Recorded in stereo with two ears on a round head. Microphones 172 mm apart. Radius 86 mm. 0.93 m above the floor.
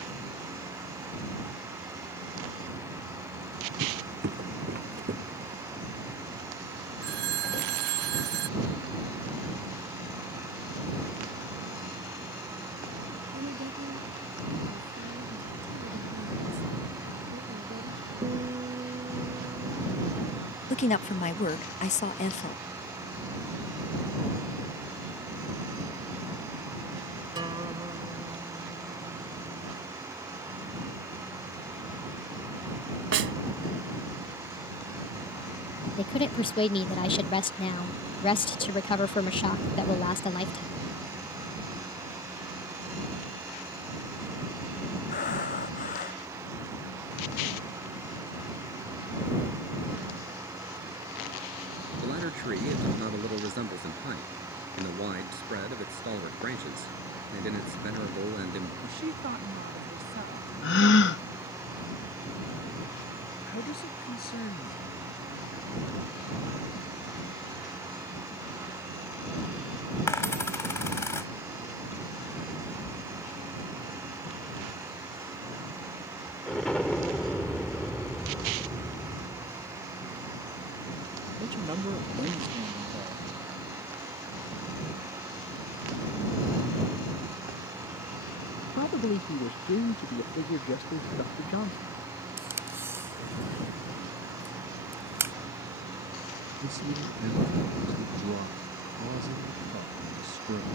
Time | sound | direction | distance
3.8 | footsteps | 70° right (ahead or behind) | ?
7.0 | a phone ringing | 60° right (ahead or behind) | ?
13.3 | a woman speaking | 60° right (ahead or behind) | ?
18.2 | a guitar | 30° right (ahead or behind) | ?
20.7 | a woman speaking | 35° left (ahead or behind) | ?
27.4 | a guitar | 25° right (ahead or behind) | ?
33.1 | a snare drum | 70° right (ahead or behind) | ?
36.0 | a woman speaking | 25° left (ahead or behind) | ?
45.1 | breathing | 40° left (ahead or behind) | ?
52.0 | a man speaking | 50° right (ahead or behind) | ?
58.8 | a woman speaking | 55° right (ahead or behind) | ?
60.6 | a gasp | 65° left (ahead or behind) | ?
63.5 | a man speaking | 50° left (ahead or behind) | ?
70.1 | a dropped coin | 15° left (ahead or behind) | ?
72.8 | a thud | 60° left (ahead or behind) | ?
76.5 | an explosion | 5° left (ahead or behind) | ?
81.4 | a man speaking | 25° right (ahead or behind) | ?
88.8 | a man speaking | 70° left (ahead or behind) | ?
92.4 | tape being pulled | 15° right (ahead or behind) | ?
96.6 | a man speaking | 60° right (ahead or behind) | ?